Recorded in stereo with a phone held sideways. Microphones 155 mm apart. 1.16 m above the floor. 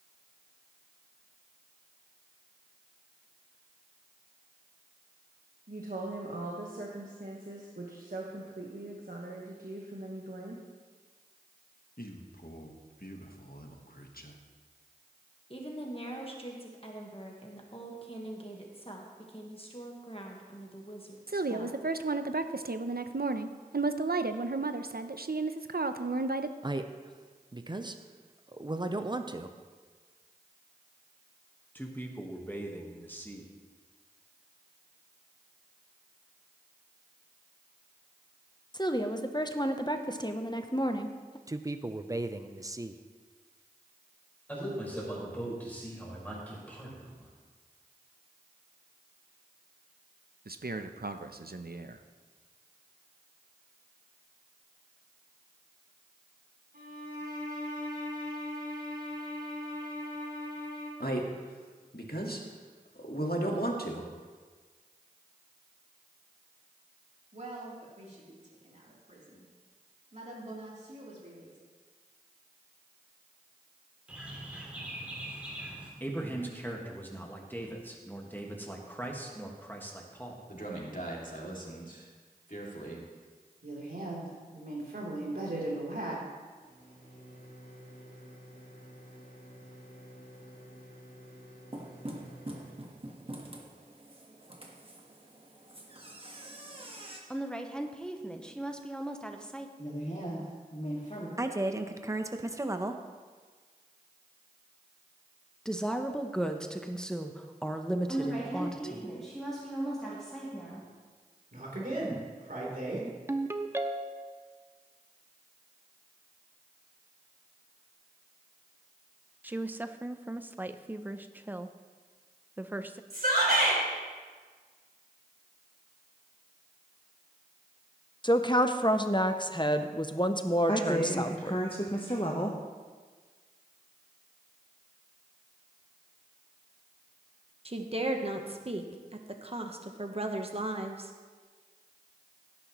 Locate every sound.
5.7 s a woman speaking: 65° right (ahead or behind), 1.3 m
12.0 s a man speaking: 75° left (ahead or behind), 1.3 m
15.5 s a woman speaking: 35° left (ahead or behind), 1.4 m
21.3 s a woman speaking: 80° right, 0.6 m
26.6 s a man speaking: 30° right (ahead or behind), 0.6 m
31.8 s a man speaking: 10° left (ahead or behind), 1.3 m
38.7 s a woman speaking: 25° left (ahead or behind), 0.8 m
41.5 s a man speaking: 20° right (ahead or behind), 0.5 m
44.5 s a man speaking: 10° left (ahead or behind), 5 m
50.5 s a man speaking: 80° right, 0.7 m
56.7 s a violin: 75° right (ahead or behind), 3 m
61.0 s a man speaking: 85° left, 1.7 m
67.3 s a woman speaking: 50° right (ahead or behind), 3.5 m
74.1 s a bird: 10° right (ahead or behind), 2 m
76.0 s a man speaking: 15° left (ahead or behind), 1.7 m
80.5 s a man speaking: 60° left (ahead or behind), 2.5 m
83.6 s a woman speaking: 75° right (ahead or behind), 3.5 m
86.6 s a microwave: 65° left (ahead or behind), 3.5 m
91.7 s knocking: 35° right (ahead or behind), 1.4 m
97.3 s a woman speaking: 5° left (ahead or behind), 0.9 m
99.8 s a woman speaking: 45° left (ahead or behind), 2 m
101.4 s a woman speaking: 20° right (ahead or behind), 0.8 m
105.7 s a woman speaking: 5° left (ahead or behind), 0.6 m
108.1 s a woman speaking: centre (ahead or behind), 2.5 m
111.5 s a man speaking: 65° right (ahead or behind), 3.5 m
113.3 s a ringtone: 15° right (ahead or behind), 0.6 m
119.4 s a woman speaking: 10° right (ahead or behind), 0.5 m
123.1 s a shout: 80° right, 5 m
128.2 s a woman speaking: 30° left (ahead or behind), 0.6 m
130.7 s a woman speaking: 35° left (ahead or behind), 1.0 m
137.7 s a woman speaking: 40° right (ahead or behind), 1.0 m